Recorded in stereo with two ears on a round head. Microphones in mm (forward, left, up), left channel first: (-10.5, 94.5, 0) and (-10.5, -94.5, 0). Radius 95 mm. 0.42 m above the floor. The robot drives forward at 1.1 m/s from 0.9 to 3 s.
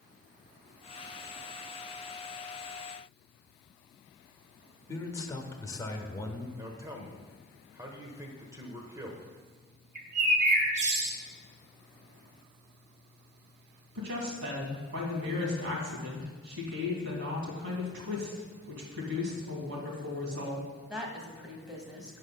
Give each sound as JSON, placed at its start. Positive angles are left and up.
{"t": 4.9, "sound": "a man speaking", "side_deg": 15, "distance_m": 1.3}
{"t": 6.6, "sound": "a man speaking", "side_deg": -15, "distance_m": 1.1}
{"t": 9.9, "sound": "a bird", "side_deg": -50, "distance_m": 1.7}
{"t": 13.9, "sound": "a woman speaking", "side_deg": -70, "distance_m": 3.5}
{"t": 20.9, "sound": "a woman speaking", "side_deg": -5, "distance_m": 2.0}